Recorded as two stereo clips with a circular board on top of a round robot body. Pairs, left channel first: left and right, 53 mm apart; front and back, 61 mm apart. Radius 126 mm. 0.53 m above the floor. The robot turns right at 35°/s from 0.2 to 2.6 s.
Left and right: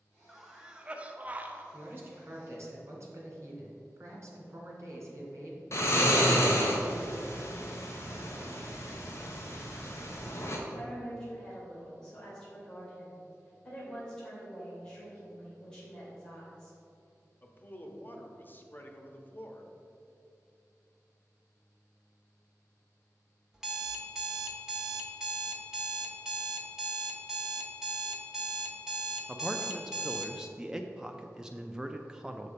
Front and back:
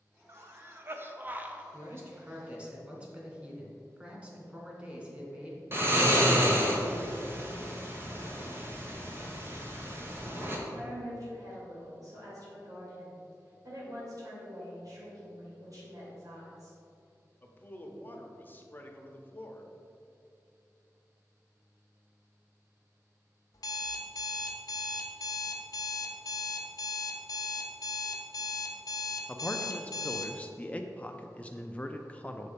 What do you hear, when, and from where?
0.3 s a cough: 170° right, 1.1 m; by 1.6 s 125° right, 1.1 m
1.7 s a man speaking: 145° right, 2.5 m; by 5.6 s 115° right, 2.5 m
5.7 s snoring: 125° left, 1.2 m
10.7 s a woman speaking: 165° left, 2.5 m
17.4 s a man speaking: 50° left, 1.1 m
23.5 s an alarm clock: 10° right, 1.0 m
29.3 s a man speaking: 30° right, 0.6 m